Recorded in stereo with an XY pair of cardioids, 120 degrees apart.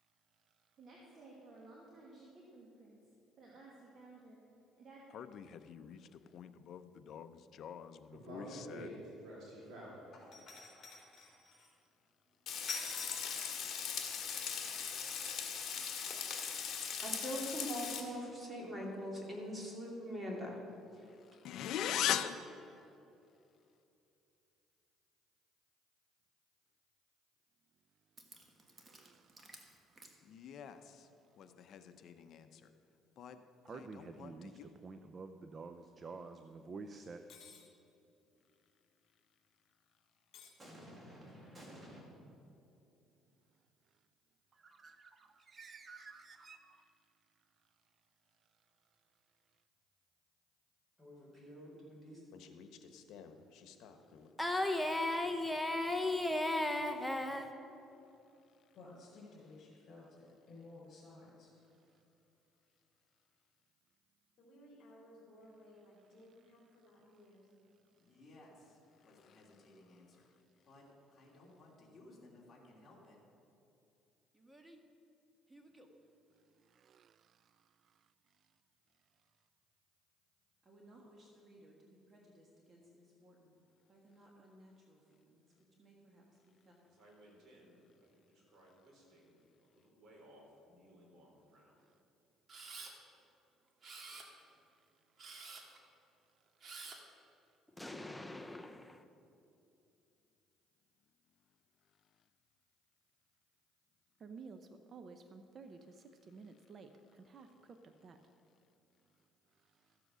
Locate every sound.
0.8 s a woman speaking: 45° right, 2 m
5.1 s a man speaking: 50° left, 0.6 m
8.1 s a man speaking: 70° right, 3.5 m
10.1 s a doorbell: 35° left, 4 m
12.5 s frying: 50° left, 1.8 m
17.0 s a woman speaking: 20° right, 2.5 m
21.4 s a zipper: 65° left, 0.5 m
28.2 s dripping: 20° right, 1.5 m
30.2 s a man speaking: 55° left, 0.8 m
33.6 s a man speaking: 35° right, 0.5 m
37.3 s cutlery clinking: 60° left, 2 m
40.6 s an explosion: 20° right, 2.5 m
44.5 s a bird: 35° right, 0.7 m
51.0 s a woman speaking: 10° right, 4.5 m
52.3 s a man speaking: 70° left, 1.2 m
54.4 s singing: straight ahead, 0.8 m
58.7 s a woman speaking: 50° left, 4.5 m
64.4 s a woman speaking: 40° left, 3.5 m
68.0 s a man speaking: 20° left, 3 m
74.3 s a child speaking: 10° right, 1.4 m
80.6 s a woman speaking: 30° right, 1.5 m
86.8 s a man speaking: 55° right, 4 m
92.5 s a camera shutter: 45° right, 1.7 m
97.7 s an explosion: 5° left, 0.6 m
104.2 s a woman speaking: 40° right, 0.7 m